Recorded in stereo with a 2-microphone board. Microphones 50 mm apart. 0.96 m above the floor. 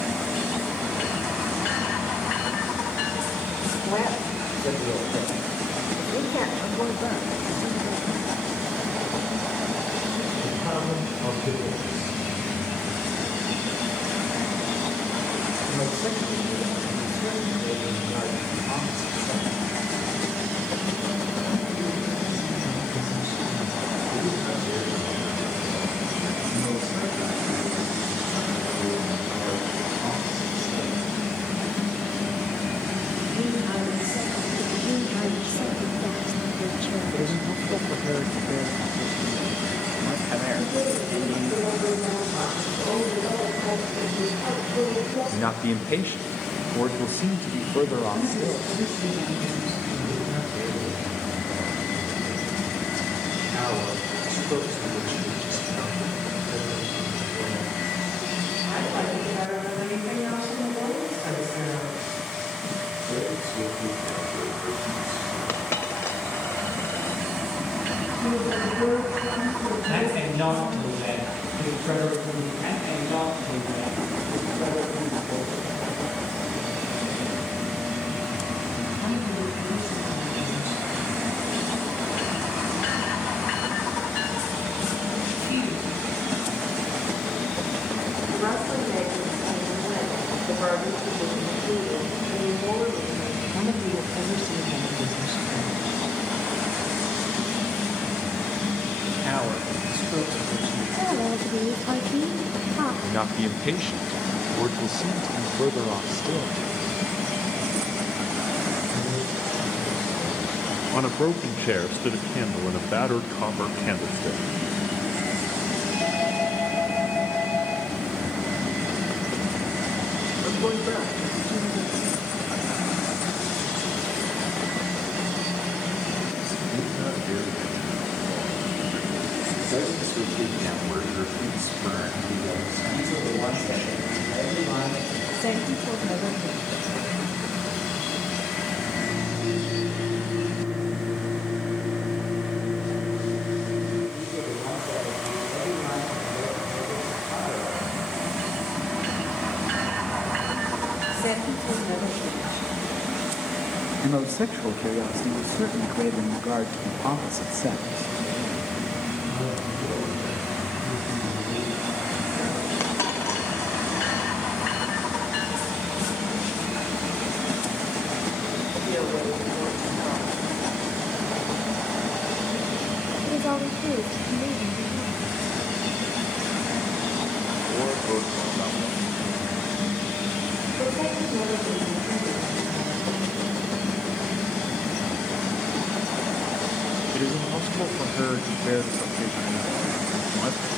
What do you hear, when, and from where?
3.9 s a man speaking: 85° left, 3 m
6.6 s a man speaking: 55° left (ahead or behind), 0.8 m
10.4 s a man speaking: 10° right (ahead or behind), 3 m
15.7 s a man speaking: 70° left (ahead or behind), 3.5 m
21.4 s a woman speaking: 75° left (ahead or behind), 5 m
24.1 s a man speaking: 10° left (ahead or behind), 8.5 m
26.5 s a man speaking: centre (ahead or behind), 8 m
33.3 s a woman speaking: 30° right (ahead or behind), 4.5 m
34.8 s a woman speaking: 20° left (ahead or behind), 0.8 m
37.1 s a man speaking: 40° right (ahead or behind), 0.6 m
40.5 s a woman speaking: 30° left (ahead or behind), 8.5 m
45.3 s a man speaking: 45° left (ahead or behind), 1.2 m
48.1 s a woman speaking: 25° left (ahead or behind), 9.5 m
50.0 s a man speaking: 40° right (ahead or behind), 5.5 m
53.4 s a man speaking: 30° right (ahead or behind), 3 m
58.6 s a woman speaking: 35° right (ahead or behind), 6.5 m
63.1 s a man speaking: 50° left (ahead or behind), 8.5 m
65.5 s a dropped coin: 55° left (ahead or behind), 1.1 m
68.2 s a woman speaking: 65° left (ahead or behind), 7.5 m
69.9 s a man speaking: 10° right (ahead or behind), 7.5 m
72.6 s a man speaking: 25° left (ahead or behind), 8 m
79.0 s a woman speaking: 50° left (ahead or behind), 6 m
85.4 s a woman speaking: 55° right (ahead or behind), 4.5 m
88.3 s a woman speaking: 5° left (ahead or behind), 3.5 m
93.5 s a woman speaking: 15° right (ahead or behind), 1.6 m
99.1 s a man speaking: 25° right (ahead or behind), 1.7 m
101.0 s a woman speaking: 25° right (ahead or behind), 1.1 m
103.0 s a man speaking: 10° right (ahead or behind), 0.5 m
108.9 s a man speaking: 20° left (ahead or behind), 5.5 m
110.9 s a man speaking: 35° left (ahead or behind), 0.6 m
115.9 s a doorbell: 35° left (ahead or behind), 6 m
120.4 s a man speaking: 40° left (ahead or behind), 1.8 m
126.7 s a man speaking: 50° right (ahead or behind), 1.7 m
129.7 s a man speaking: 60° right (ahead or behind), 2 m
132.9 s a man speaking: 55° left (ahead or behind), 6 m
135.3 s a woman speaking: 50° left (ahead or behind), 1.4 m
138.8 s a microwave: 45° right (ahead or behind), 5.5 m
144.1 s a man speaking: 40° left (ahead or behind), 3 m
151.1 s a woman speaking: 75° left (ahead or behind), 1.9 m
154.0 s a man speaking: 55° right (ahead or behind), 1.1 m
159.3 s a man speaking: 20° left (ahead or behind), 5.5 m
162.8 s a dropped coin: 55° left (ahead or behind), 2.5 m
168.8 s a woman speaking: 80° left, 3.5 m
173.3 s a woman speaking: 15° right (ahead or behind), 0.7 m
177.7 s a man speaking: 45° left (ahead or behind), 1.0 m
180.8 s a woman speaking: 35° left (ahead or behind), 4 m
187.1 s a man speaking: 20° left (ahead or behind), 1.1 m